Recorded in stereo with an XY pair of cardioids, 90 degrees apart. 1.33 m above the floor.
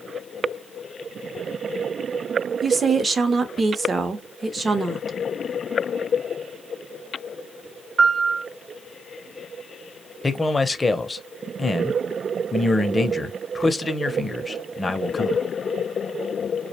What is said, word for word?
You say, "It shall not be so. It shall not." Take one of my scales, and, when you are in danger, twist it in your fingers, and I will come.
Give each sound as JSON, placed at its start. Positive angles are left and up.
{"t": 2.6, "sound": "a woman speaking", "azimuth_deg": -40, "distance_m": 0.6}
{"t": 8.0, "sound": "a piano", "azimuth_deg": -40, "distance_m": 0.8}
{"t": 10.2, "sound": "a man speaking", "azimuth_deg": 25, "distance_m": 0.5}